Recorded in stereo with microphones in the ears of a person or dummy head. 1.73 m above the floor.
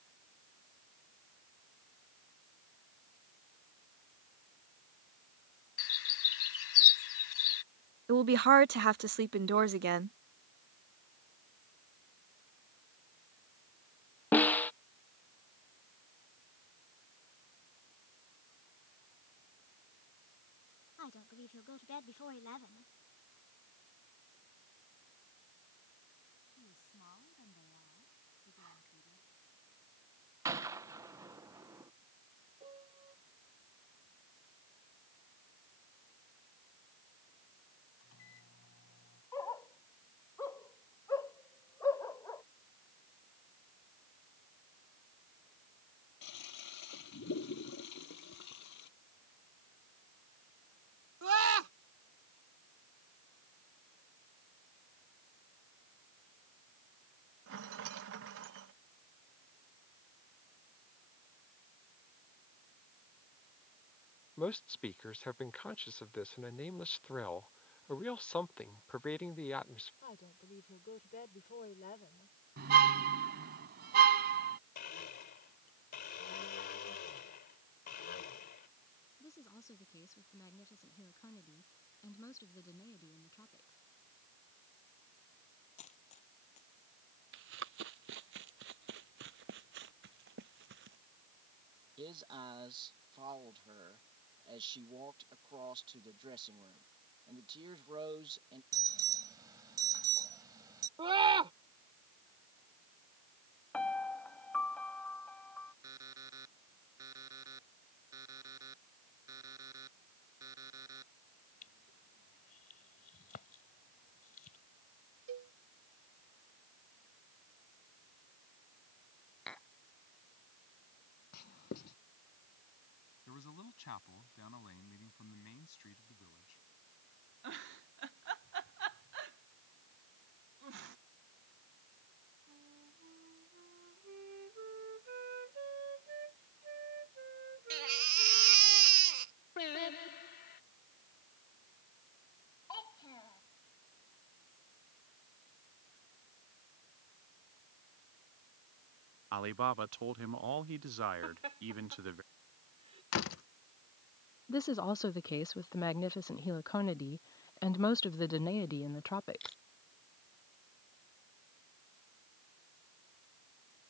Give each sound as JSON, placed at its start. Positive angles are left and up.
{"t": 5.8, "sound": "a bird", "side_deg": 75}
{"t": 8.1, "sound": "a woman speaking", "side_deg": -55}
{"t": 14.3, "sound": "a snare drum", "side_deg": 10}
{"t": 21.0, "sound": "a woman speaking", "side_deg": 85}
{"t": 26.6, "sound": "a woman speaking", "side_deg": 60}
{"t": 28.6, "sound": "breathing", "side_deg": -80}
{"t": 30.4, "sound": "a gunshot", "side_deg": -15}
{"t": 32.6, "sound": "a piano", "side_deg": -30}
{"t": 38.0, "sound": "a microwave", "side_deg": 75}
{"t": 39.3, "sound": "a dog barking", "side_deg": 15}
{"t": 46.2, "sound": "a toilet flushing", "side_deg": 65}
{"t": 51.2, "sound": "a scream", "side_deg": -80}
{"t": 57.5, "sound": "a rattle", "side_deg": -70}
{"t": 64.4, "sound": "a man speaking", "side_deg": 5}
{"t": 70.0, "sound": "a woman speaking", "side_deg": 50}
{"t": 72.6, "sound": "a car horn", "side_deg": -55}
{"t": 74.8, "sound": "a blender", "side_deg": 50}
{"t": 79.2, "sound": "a woman speaking", "side_deg": 15}
{"t": 85.8, "sound": "a dropped coin", "side_deg": 35}
{"t": 87.3, "sound": "running footsteps", "side_deg": -70}
{"t": 92.0, "sound": "a man speaking", "side_deg": -25}
{"t": 98.7, "sound": "an alarm", "side_deg": -20}
{"t": 101.0, "sound": "a scream", "side_deg": -25}
{"t": 103.7, "sound": "a piano", "side_deg": 10}
{"t": 105.8, "sound": "an alarm clock", "side_deg": -20}
{"t": 111.6, "sound": "crushing", "side_deg": 45}
{"t": 115.3, "sound": "a cowbell", "side_deg": -75}
{"t": 119.5, "sound": "tapping", "side_deg": 5}
{"t": 121.3, "sound": "writing", "side_deg": 50}
{"t": 123.3, "sound": "a man speaking", "side_deg": 70}
{"t": 127.4, "sound": "a giggle", "side_deg": -65}
{"t": 132.5, "sound": "a flute", "side_deg": -55}
{"t": 137.7, "sound": "a baby crying", "side_deg": -45}
{"t": 139.6, "sound": "singing", "side_deg": 50}
{"t": 142.7, "sound": "a child speaking", "side_deg": 25}
{"t": 149.3, "sound": "a man speaking", "side_deg": -75}
{"t": 151.2, "sound": "laughter", "side_deg": -30}
{"t": 153.1, "sound": "a door slam", "side_deg": 65}
{"t": 154.5, "sound": "a woman speaking", "side_deg": 20}
{"t": 159.4, "sound": "a camera shutter", "side_deg": 5}